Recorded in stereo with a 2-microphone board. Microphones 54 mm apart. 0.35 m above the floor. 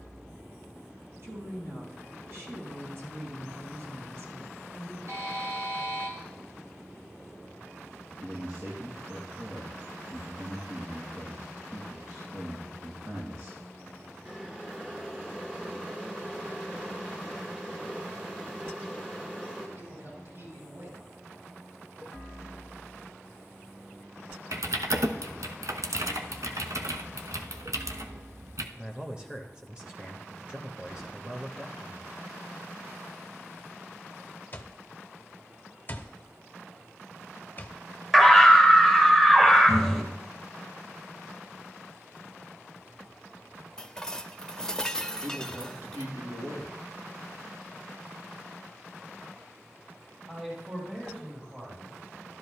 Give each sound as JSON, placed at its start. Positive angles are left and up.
{"t": 1.2, "sound": "a woman speaking", "side_deg": -60, "distance_m": 4.0}
{"t": 5.1, "sound": "a buzzer", "side_deg": -70, "distance_m": 3.5}
{"t": 8.2, "sound": "a man speaking", "side_deg": -70, "distance_m": 3.0}
{"t": 14.2, "sound": "boiling", "side_deg": -30, "distance_m": 3.5}
{"t": 19.8, "sound": "a man speaking", "side_deg": -55, "distance_m": 6.0}
{"t": 24.5, "sound": "typing on a keyboard", "side_deg": -85, "distance_m": 0.9}
{"t": 28.8, "sound": "a man speaking", "side_deg": -20, "distance_m": 1.0}
{"t": 34.5, "sound": "an alarm clock", "side_deg": 35, "distance_m": 0.9}
{"t": 38.1, "sound": "a scream", "side_deg": -5, "distance_m": 1.7}
{"t": 43.8, "sound": "dishes clattering", "side_deg": 15, "distance_m": 0.6}
{"t": 45.2, "sound": "a man speaking", "side_deg": -70, "distance_m": 5.5}
{"t": 50.3, "sound": "a man speaking", "side_deg": -35, "distance_m": 6.5}